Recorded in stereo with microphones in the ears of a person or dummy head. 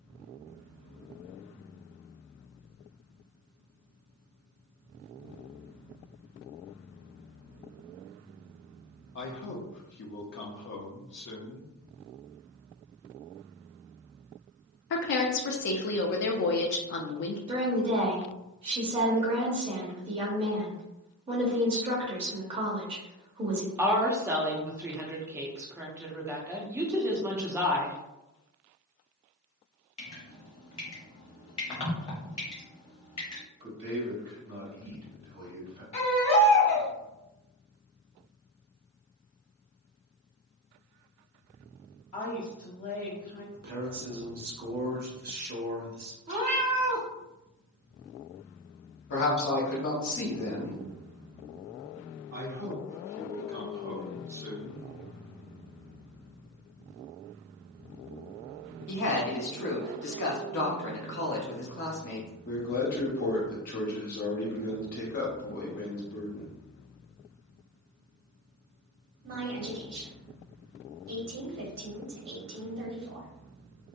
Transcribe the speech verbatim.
I hope you will come home soon. Her parents were safely over their voyage on the wind. During the day, she sat in the grandstand with a young man, one of the instructors from the college, who was are selling the three hundred cakes, corrected Rebecca. You did as much as I. But David could not eat until he had found. I used to lay paroxysm scores with shores. Perhaps I could not see them. I hope you will come home soon. He had, it is true, discussed doctrine at college with his classmates. We are glad to report that Georgia has already begun to take up White Man's burden. My education, eighteen fifteen to eighteen thirty-four.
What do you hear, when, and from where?
9.2 s a man speaking: 50° left (ahead or behind), 0.6 m
14.9 s a woman speaking: 60° left (ahead or behind), 0.5 m
17.5 s a woman speaking: 25° right (ahead or behind), 0.6 m
23.8 s a woman speaking: 15° right (ahead or behind), 0.6 m
30.0 s dripping: 35° left (ahead or behind), 0.8 m
33.6 s a man speaking: 55° right (ahead or behind), 1.4 m
35.9 s a baby crying: 30° left (ahead or behind), 1.0 m
42.1 s a woman speaking: 35° left (ahead or behind), 0.8 m
43.5 s a man speaking: 45° right (ahead or behind), 0.8 m
46.3 s a cat meowing: 50° right (ahead or behind), 1.5 m
49.1 s a man speaking: 60° left (ahead or behind), 1.0 m
52.3 s a man speaking: 50° right (ahead or behind), 0.9 m
58.9 s a woman speaking: 50° left (ahead or behind), 0.8 m
62.5 s a man speaking: 50° left (ahead or behind), 1.0 m
69.2 s a woman speaking: 55° right (ahead or behind), 1.3 m